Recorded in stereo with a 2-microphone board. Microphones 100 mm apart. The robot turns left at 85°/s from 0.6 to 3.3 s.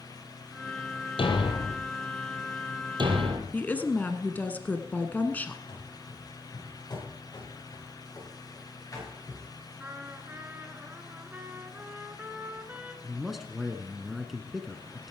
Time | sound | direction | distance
1.2 | a thud | 70° left (ahead or behind) | 2 m
3.5 | a woman speaking | 20° left (ahead or behind) | 1.0 m
5.7 | running footsteps | 55° left (ahead or behind) | 9 m
9.8 | a trumpet | 20° right (ahead or behind) | 1.3 m
13.0 | a man speaking | centre (ahead or behind) | 1.2 m